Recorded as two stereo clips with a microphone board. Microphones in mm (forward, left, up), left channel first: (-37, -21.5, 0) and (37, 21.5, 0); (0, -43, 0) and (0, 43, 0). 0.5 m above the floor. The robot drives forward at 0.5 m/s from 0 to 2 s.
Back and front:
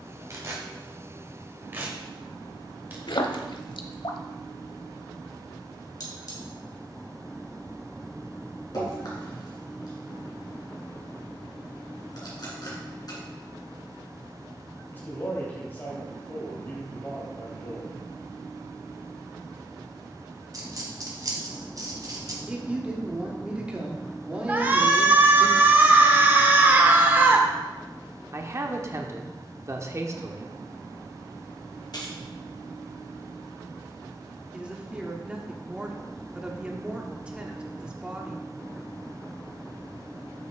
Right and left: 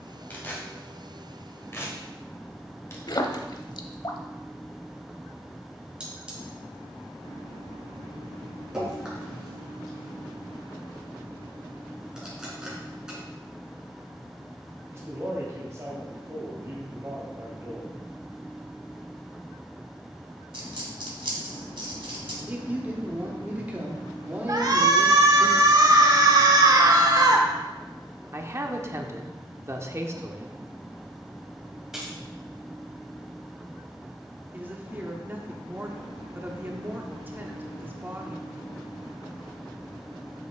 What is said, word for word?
The lawyer to the side of the floor, use the bottom of that floor. If you didn't want me to come, why are you... I have attempted, thus hastily. It is a fear of nothing mortal, but of the immortal tenet of this body.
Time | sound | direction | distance
0.3 | tearing paper | 20° right | 2 m
3.1 | a splash | 125° right | 0.7 m
6.0 | cutlery clinking | 170° left | 1.9 m
8.7 | dripping | 170° left | 2.5 m
14.9 | a man speaking | 145° left | 2.5 m
20.5 | a dropped coin | 75° left | 1.5 m
22.5 | a man speaking | 75° left | 1.1 m
24.5 | a shout | 90° left | 1.2 m
28.3 | a man speaking | 55° left | 0.8 m
31.9 | keys jangling | 175° left | 1.7 m
34.5 | a woman speaking | 85° left | 0.9 m